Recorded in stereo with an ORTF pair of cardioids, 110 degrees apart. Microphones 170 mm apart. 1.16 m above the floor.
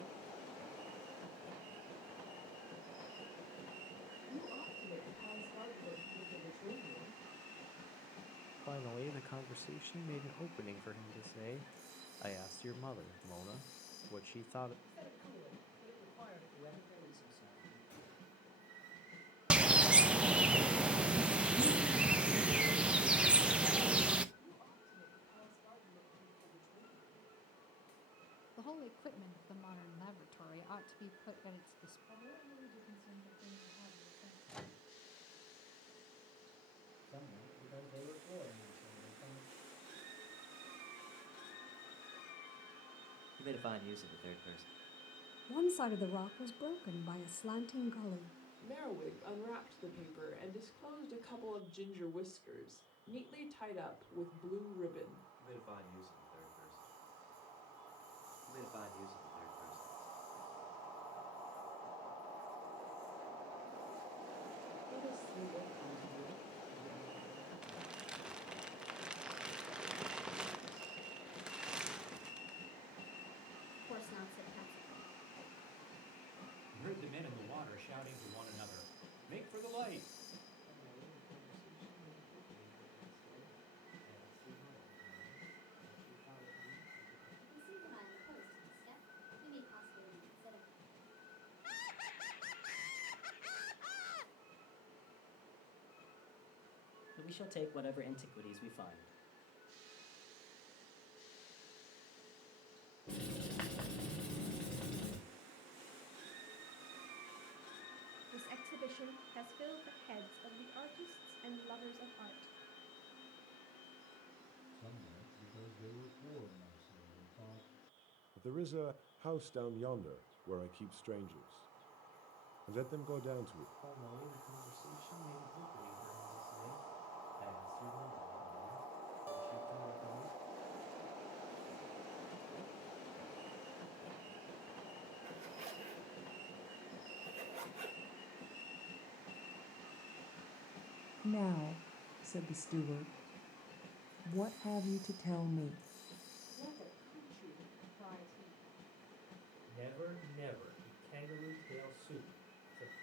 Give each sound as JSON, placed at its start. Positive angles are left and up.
{"t": 4.2, "sound": "a woman speaking", "azimuth_deg": 35, "distance_m": 5.0}
{"t": 8.7, "sound": "a man speaking", "azimuth_deg": 10, "distance_m": 0.5}
{"t": 14.8, "sound": "a man speaking", "azimuth_deg": 5, "distance_m": 7.5}
{"t": 16.5, "sound": "a man speaking", "azimuth_deg": 25, "distance_m": 2.0}
{"t": 17.9, "sound": "a gunshot", "azimuth_deg": 10, "distance_m": 6.5}
{"t": 19.5, "sound": "a bird", "azimuth_deg": -5, "distance_m": 0.6}
{"t": 24.4, "sound": "a woman speaking", "azimuth_deg": 15, "distance_m": 4.5}
{"t": 28.6, "sound": "a woman speaking", "azimuth_deg": 25, "distance_m": 0.7}
{"t": 32.1, "sound": "a woman speaking", "azimuth_deg": 30, "distance_m": 7.0}
{"t": 34.5, "sound": "a microwave", "azimuth_deg": 5, "distance_m": 0.8}
{"t": 37.1, "sound": "a man speaking", "azimuth_deg": 0, "distance_m": 6.5}
{"t": 43.4, "sound": "a man speaking", "azimuth_deg": -45, "distance_m": 1.2}
{"t": 45.5, "sound": "a woman speaking", "azimuth_deg": 30, "distance_m": 0.8}
{"t": 48.6, "sound": "a woman speaking", "azimuth_deg": 5, "distance_m": 3.5}
{"t": 55.4, "sound": "a man speaking", "azimuth_deg": 0, "distance_m": 5.5}
{"t": 58.5, "sound": "a man speaking", "azimuth_deg": -10, "distance_m": 3.0}
{"t": 64.9, "sound": "a woman speaking", "azimuth_deg": -25, "distance_m": 3.0}
{"t": 67.6, "sound": "crumpling", "azimuth_deg": -5, "distance_m": 0.7}
{"t": 73.7, "sound": "a woman speaking", "azimuth_deg": 65, "distance_m": 1.8}
{"t": 76.7, "sound": "a man speaking", "azimuth_deg": -50, "distance_m": 2.5}
{"t": 80.7, "sound": "a man speaking", "azimuth_deg": 25, "distance_m": 5.5}
{"t": 87.4, "sound": "a woman speaking", "azimuth_deg": -20, "distance_m": 4.5}
{"t": 91.6, "sound": "laughter", "azimuth_deg": 55, "distance_m": 0.7}
{"t": 97.2, "sound": "a man speaking", "azimuth_deg": 50, "distance_m": 1.4}
{"t": 103.1, "sound": "writing", "azimuth_deg": 5, "distance_m": 4.5}
{"t": 108.3, "sound": "a woman speaking", "azimuth_deg": -60, "distance_m": 0.9}
{"t": 114.7, "sound": "a man speaking", "azimuth_deg": 30, "distance_m": 8.0}
{"t": 118.4, "sound": "a man speaking", "azimuth_deg": -40, "distance_m": 0.6}
{"t": 123.8, "sound": "a man speaking", "azimuth_deg": -65, "distance_m": 3.0}
{"t": 129.3, "sound": "a guitar", "azimuth_deg": -10, "distance_m": 1.1}
{"t": 135.2, "sound": "a zipper", "azimuth_deg": -40, "distance_m": 2.0}
{"t": 141.2, "sound": "a woman speaking", "azimuth_deg": 15, "distance_m": 0.6}
{"t": 146.6, "sound": "a woman speaking", "azimuth_deg": 15, "distance_m": 6.5}
{"t": 149.7, "sound": "a man speaking", "azimuth_deg": -45, "distance_m": 4.0}